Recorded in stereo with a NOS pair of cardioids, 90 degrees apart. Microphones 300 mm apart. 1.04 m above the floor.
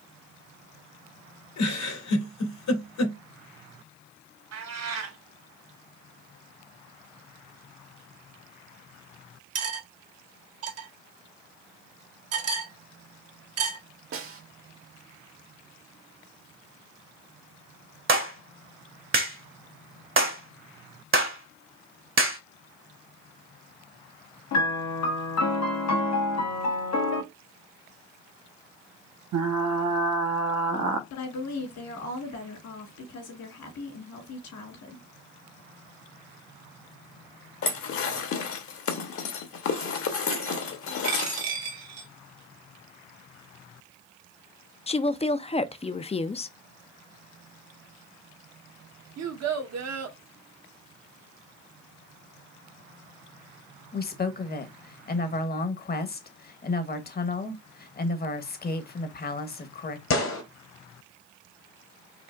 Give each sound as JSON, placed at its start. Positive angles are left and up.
{"t": 1.6, "sound": "a giggle", "azimuth_deg": 70, "distance_m": 2.5}
{"t": 4.5, "sound": "a cat meowing", "azimuth_deg": -65, "distance_m": 2.0}
{"t": 9.6, "sound": "cutlery clinking", "azimuth_deg": -55, "distance_m": 0.9}
{"t": 14.1, "sound": "a snare drum", "azimuth_deg": -50, "distance_m": 1.1}
{"t": 18.1, "sound": "a clap", "azimuth_deg": -45, "distance_m": 1.2}
{"t": 24.5, "sound": "a piano", "azimuth_deg": 60, "distance_m": 0.9}
{"t": 29.3, "sound": "frying", "azimuth_deg": -65, "distance_m": 0.9}
{"t": 31.1, "sound": "a woman speaking", "azimuth_deg": 70, "distance_m": 2.5}
{"t": 37.6, "sound": "dishes clattering", "azimuth_deg": 50, "distance_m": 1.1}
{"t": 41.0, "sound": "a dropped coin", "azimuth_deg": -65, "distance_m": 1.4}
{"t": 44.9, "sound": "a woman speaking", "azimuth_deg": 20, "distance_m": 0.5}
{"t": 49.2, "sound": "a child speaking", "azimuth_deg": -65, "distance_m": 1.2}
{"t": 53.9, "sound": "a woman speaking", "azimuth_deg": 35, "distance_m": 1.1}
{"t": 60.1, "sound": "a gunshot", "azimuth_deg": 65, "distance_m": 1.9}